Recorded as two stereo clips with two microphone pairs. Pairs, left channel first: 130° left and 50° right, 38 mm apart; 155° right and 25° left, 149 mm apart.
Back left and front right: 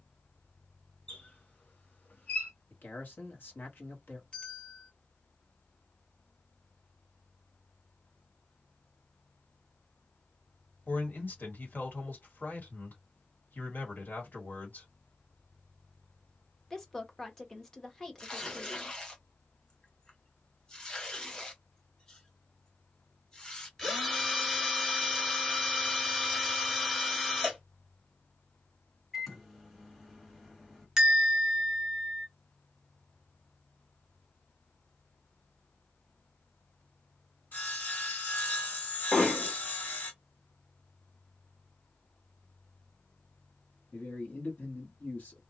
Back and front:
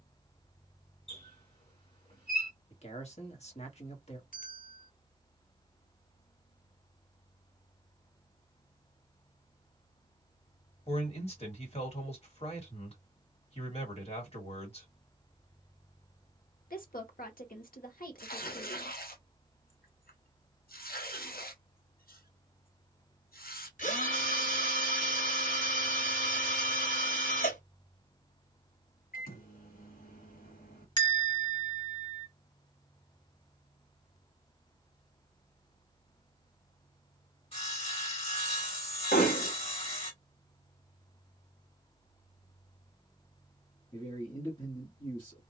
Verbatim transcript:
The garrison, snatching up their... For an instant he felt almost frightened. He remembered it afterwards. This book brought Dickens to the height of his career. A very independent use of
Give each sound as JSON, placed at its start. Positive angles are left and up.
{"t": 1.1, "sound": "a squeak", "azimuth_deg": 165, "distance_m": 1.6}
{"t": 2.7, "sound": "a man speaking", "azimuth_deg": 160, "distance_m": 1.1}
{"t": 4.3, "sound": "a bell", "azimuth_deg": -165, "distance_m": 1.3}
{"t": 10.9, "sound": "a man speaking", "azimuth_deg": 160, "distance_m": 1.6}
{"t": 16.7, "sound": "a woman speaking", "azimuth_deg": -150, "distance_m": 0.9}
{"t": 18.2, "sound": "tearing paper", "azimuth_deg": -160, "distance_m": 0.7}
{"t": 23.8, "sound": "a drill", "azimuth_deg": -150, "distance_m": 1.4}
{"t": 29.1, "sound": "a microwave", "azimuth_deg": -140, "distance_m": 1.2}
{"t": 31.0, "sound": "a bell", "azimuth_deg": -115, "distance_m": 1.1}
{"t": 37.5, "sound": "sawing", "azimuth_deg": 155, "distance_m": 1.6}
{"t": 39.1, "sound": "hammering", "azimuth_deg": -150, "distance_m": 1.0}
{"t": 43.9, "sound": "a man speaking", "azimuth_deg": 155, "distance_m": 1.1}